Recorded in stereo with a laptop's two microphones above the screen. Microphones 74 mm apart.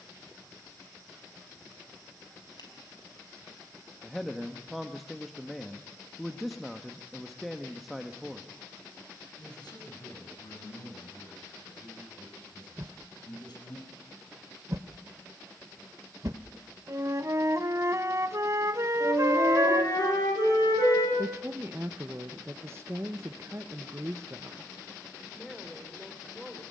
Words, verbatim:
Ahead of him, Tom distinguished a man who had dismounted and was standing beside his horse. They told me afterward that the stones had cut and bruised them. Marilyn leant forward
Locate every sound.
2.6 s a finger snap: 70° left (ahead or behind), 5.5 m
4.0 s a man speaking: centre (ahead or behind), 1.6 m
9.4 s a man speaking: 70° left (ahead or behind), 8.5 m
12.8 s a whoosh: 45° right (ahead or behind), 0.8 m
16.9 s a flute: 45° right (ahead or behind), 1.1 m
19.0 s a flute: 60° left (ahead or behind), 9.5 m
21.2 s a woman speaking: 35° right (ahead or behind), 1.0 m
25.4 s a woman speaking: 5° right (ahead or behind), 4 m